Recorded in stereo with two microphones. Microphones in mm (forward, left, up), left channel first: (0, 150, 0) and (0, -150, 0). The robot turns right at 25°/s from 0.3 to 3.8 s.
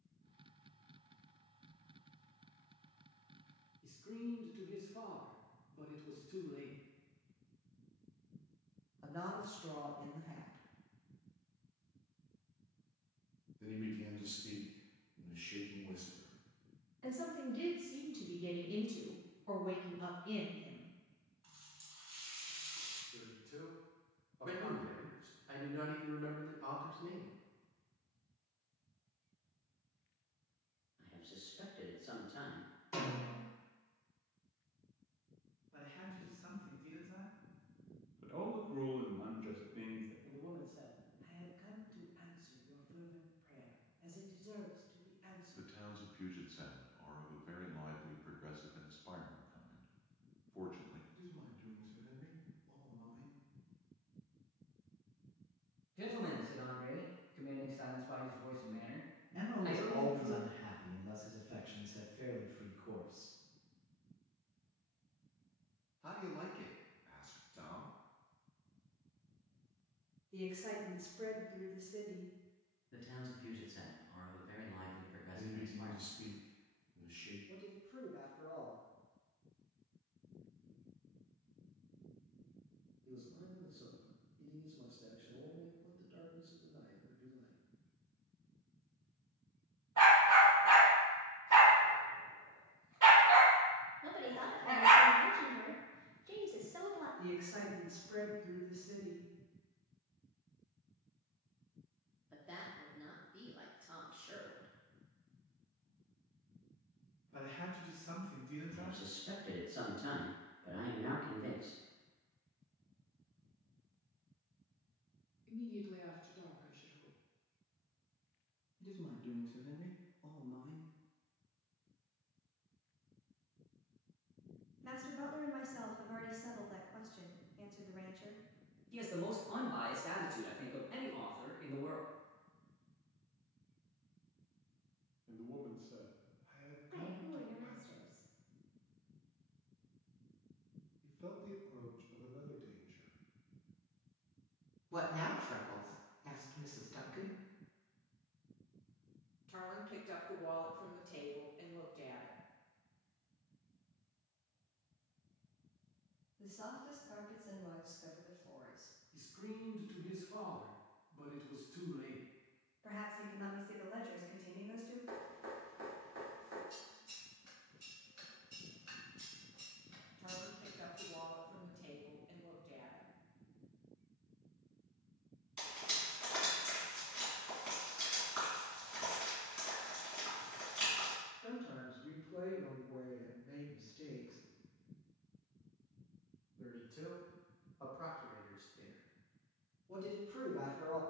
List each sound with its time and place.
3.8 s a man speaking: 20° left (ahead or behind), 0.8 m
9.0 s a woman speaking: 10° right (ahead or behind), 0.6 m
13.6 s a man speaking: 5° right (ahead or behind), 1.0 m
17.0 s a woman speaking: 35° right (ahead or behind), 1.5 m
21.4 s a running tap: 60° right (ahead or behind), 0.5 m
23.1 s a man speaking: 30° right (ahead or behind), 1.4 m
24.4 s a man speaking: 65° right (ahead or behind), 1.6 m
31.0 s a man speaking: 55° right (ahead or behind), 1.7 m
32.9 s a snare drum: 10° left (ahead or behind), 1.2 m
35.7 s a man speaking: 45° right (ahead or behind), 1.1 m
38.2 s a man speaking: 20° right (ahead or behind), 0.6 m
40.2 s a man speaking: 30° right (ahead or behind), 0.8 m
45.5 s a man speaking: 5° left (ahead or behind), 0.6 m
51.1 s a man speaking: 45° right (ahead or behind), 1.5 m
56.0 s a man speaking: 30° left (ahead or behind), 0.9 m
59.3 s a man speaking: 25° right (ahead or behind), 1.7 m
66.0 s a man speaking: 5° right (ahead or behind), 0.6 m
70.3 s a woman speaking: 20° right (ahead or behind), 0.8 m
72.9 s a man speaking: 45° left (ahead or behind), 0.9 m
75.3 s a man speaking: 15° right (ahead or behind), 1.2 m
77.5 s a man speaking: 35° left (ahead or behind), 1.1 m
83.0 s a man speaking: 45° right (ahead or behind), 1.2 m
90.0 s a dog barking: 85° right, 0.6 m
94.0 s a woman speaking: 10° right (ahead or behind), 0.8 m
97.2 s a woman speaking: 55° right (ahead or behind), 1.5 m
102.3 s a woman speaking: 5° right (ahead or behind), 0.7 m
107.3 s a man speaking: 40° right (ahead or behind), 1.6 m
108.7 s a man speaking: 30° right (ahead or behind), 0.8 m
115.5 s a woman speaking: 30° left (ahead or behind), 0.7 m
118.8 s a man speaking: 20° left (ahead or behind), 0.6 m
124.8 s a woman speaking: centre (ahead or behind), 0.7 m
128.9 s a man speaking: centre (ahead or behind), 1.1 m
135.3 s a man speaking: 20° right (ahead or behind), 0.6 m
136.9 s a woman speaking: 40° right (ahead or behind), 1.0 m
141.0 s a man speaking: 25° right (ahead or behind), 0.8 m
144.9 s a woman speaking: centre (ahead or behind), 1.3 m
149.5 s a woman speaking: 25° left (ahead or behind), 0.8 m
156.4 s a woman speaking: centre (ahead or behind), 1.1 m
159.1 s a man speaking: 50° right (ahead or behind), 1.8 m
162.8 s a woman speaking: 50° right (ahead or behind), 1.3 m
165.1 s dripping: 50° right (ahead or behind), 1.2 m
166.7 s scissors: 80° right, 1.7 m
170.2 s a woman speaking: 25° right (ahead or behind), 0.8 m
175.6 s frying: 70° right (ahead or behind), 1.7 m
181.4 s a woman speaking: 35° left (ahead or behind), 1.2 m
186.6 s a man speaking: 10° left (ahead or behind), 1.0 m
189.9 s a man speaking: 25° right (ahead or behind), 1.3 m